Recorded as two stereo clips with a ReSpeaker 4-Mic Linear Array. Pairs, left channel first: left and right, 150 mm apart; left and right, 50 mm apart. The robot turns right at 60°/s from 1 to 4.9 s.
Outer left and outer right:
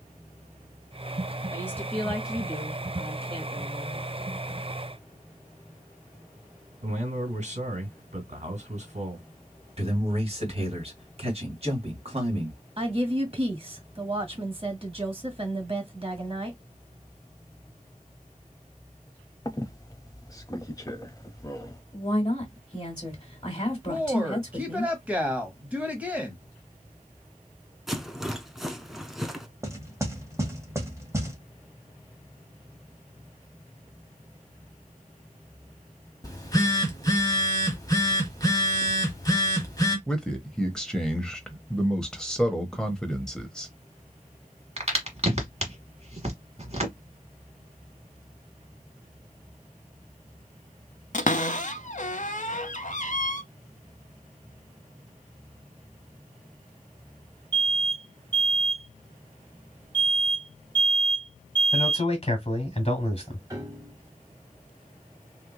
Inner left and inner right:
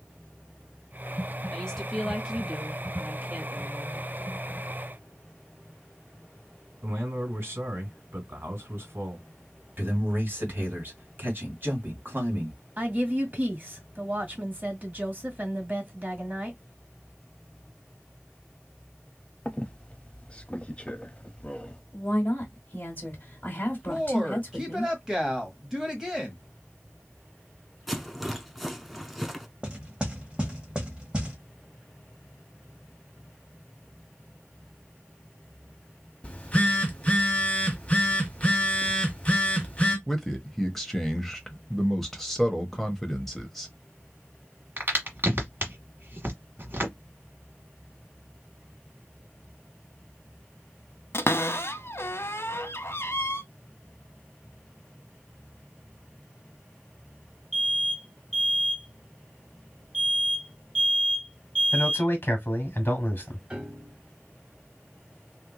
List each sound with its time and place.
1.5 s a woman speaking: 145° left, 1.4 m; by 4.0 s 65° right, 1.4 m
6.8 s a man speaking: 55° right (ahead or behind), 2 m
9.8 s a man speaking: 45° right (ahead or behind), 1.7 m
12.8 s a woman speaking: 40° right (ahead or behind), 2 m
19.4 s a squeak: 25° left (ahead or behind), 0.5 m
21.9 s a woman speaking: 30° left (ahead or behind), 1.5 m
23.9 s a woman speaking: 10° right (ahead or behind), 1.3 m
27.9 s a rattle: centre (ahead or behind), 0.6 m
29.6 s knocking: 20° right (ahead or behind), 1.3 m
36.2 s a phone buzzing: 25° left (ahead or behind), 1.2 m
40.1 s a man speaking: 5° left (ahead or behind), 0.9 m
44.8 s a crack: 50° right (ahead or behind), 1.3 m
51.1 s a cupboard door: 65° left (ahead or behind), 0.6 m
57.5 s an alarm: 10° left (ahead or behind), 2 m
61.7 s a man speaking: 45° left (ahead or behind), 1.6 m
63.5 s a piano: 25° right (ahead or behind), 1.6 m